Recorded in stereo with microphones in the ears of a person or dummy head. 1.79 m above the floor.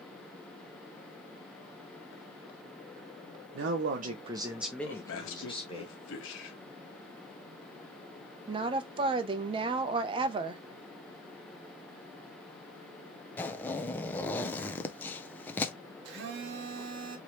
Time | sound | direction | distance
3.5 | a man speaking | 65° right (ahead or behind) | 0.6 m
4.8 | a man speaking | 80° left | 1.2 m
8.5 | a woman speaking | 35° right (ahead or behind) | 0.6 m
13.4 | a zipper | 5° left (ahead or behind) | 0.5 m
16.1 | a phone buzzing | 70° right (ahead or behind) | 0.9 m